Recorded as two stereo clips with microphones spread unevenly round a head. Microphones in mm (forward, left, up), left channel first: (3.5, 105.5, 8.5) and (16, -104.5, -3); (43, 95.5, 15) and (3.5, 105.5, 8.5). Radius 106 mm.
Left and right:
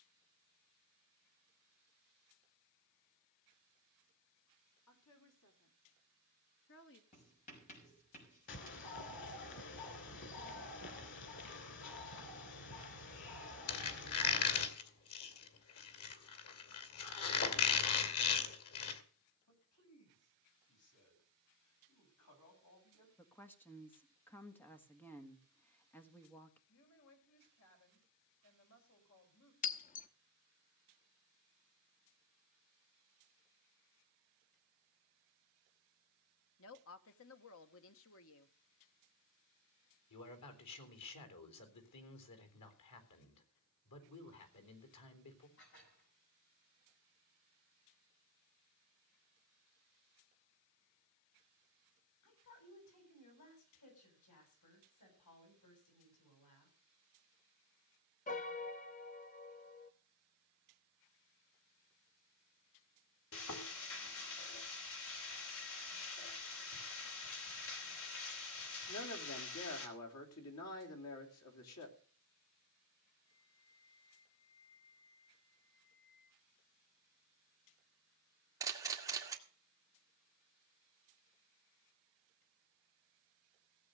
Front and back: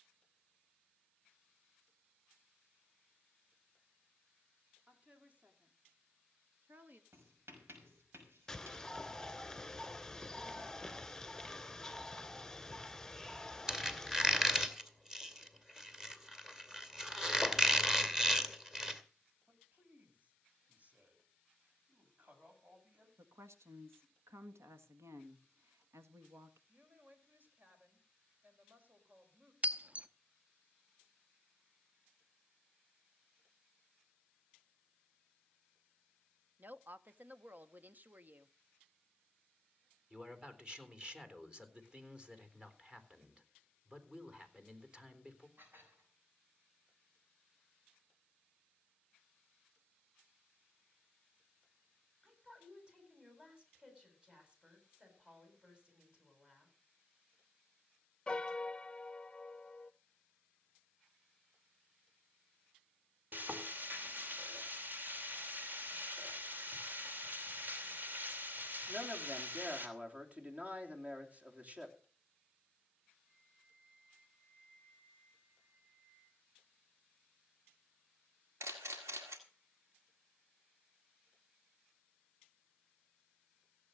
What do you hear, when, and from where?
4.9 s a woman speaking: 110° left, 5 m; by 7.0 s 130° left, 2 m
7.1 s writing: 150° left, 6 m
8.5 s a bird: 60° left, 2.5 m
13.7 s a squeak: 85° left, 2.5 m
19.5 s a man speaking: 115° left, 7.5 m
23.2 s a woman speaking: 175° left, 1.7 m
26.7 s a woman speaking: 125° left, 5 m
29.6 s breaking glass: 115° left, 0.8 m
36.6 s a woman speaking: 120° left, 1.0 m
40.1 s a man speaking: 95° left, 4 m
45.6 s dishes clattering: 130° left, 7 m
52.2 s a woman speaking: 95° left, 9 m
58.3 s a piano: 45° left, 0.6 m
63.3 s frying: 120° left, 3 m
68.9 s a man speaking: 110° left, 3.5 m
73.3 s a flute: 110° left, 9 m
78.6 s a camera shutter: 160° right, 1.9 m